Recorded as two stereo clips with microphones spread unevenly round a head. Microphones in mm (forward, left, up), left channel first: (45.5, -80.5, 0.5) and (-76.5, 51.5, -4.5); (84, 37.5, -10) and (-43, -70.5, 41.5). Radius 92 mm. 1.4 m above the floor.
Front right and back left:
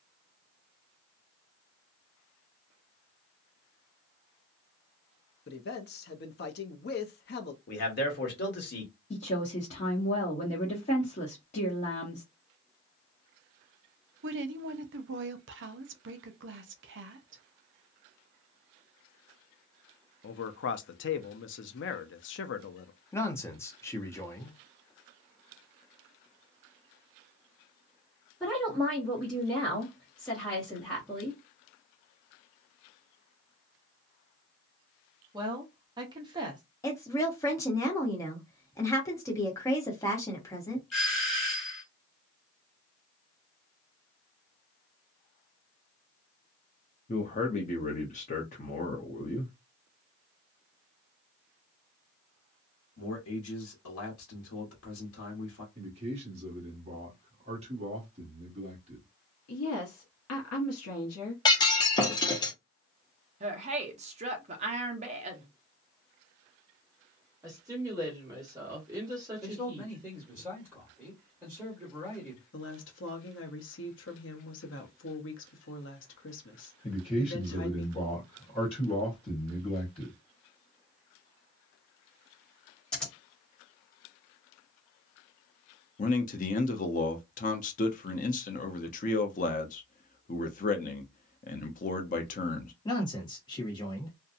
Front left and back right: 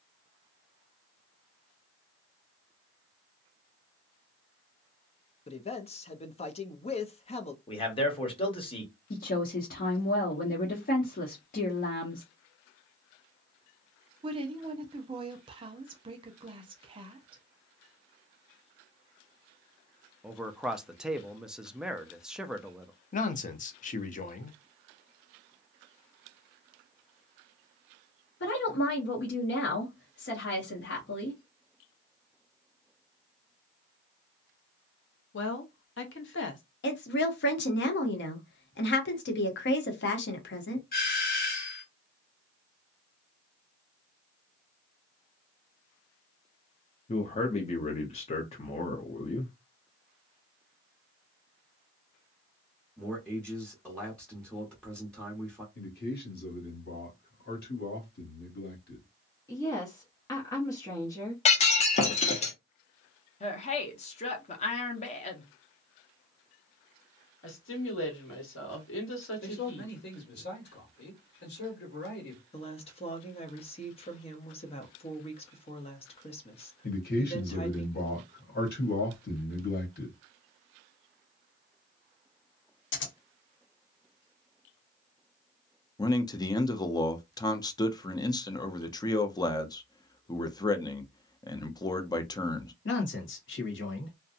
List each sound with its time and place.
5.5 s a man speaking: 10° right, 0.6 m
7.7 s a man speaking: 10° right, 1.2 m
9.1 s a woman speaking: 10° left, 0.9 m
14.2 s a woman speaking: 155° left, 0.6 m
20.2 s a man speaking: 45° right, 0.5 m
23.1 s a man speaking: 30° left, 0.6 m
28.4 s a woman speaking: 40° left, 1.0 m
35.3 s a woman speaking: 60° left, 0.8 m
36.8 s a woman speaking: 30° left, 1.0 m
40.9 s a doorbell: 40° left, 1.5 m
47.1 s a man speaking: 5° left, 0.7 m
53.0 s a man speaking: 40° right, 1.0 m
55.8 s a man speaking: 75° left, 1.4 m
59.5 s a woman speaking: 30° right, 0.8 m
61.5 s breaking glass: 10° right, 0.7 m
63.4 s a woman speaking: 80° left, 0.8 m
67.4 s a woman speaking: 60° left, 1.4 m
69.4 s a man speaking: 45° left, 1.4 m
72.5 s a woman speaking: 20° right, 0.9 m
76.8 s a man speaking: 20° left, 1.2 m
82.9 s scissors: 40° left, 1.1 m
86.0 s a man speaking: 5° right, 0.6 m
92.8 s a man speaking: 20° left, 1.2 m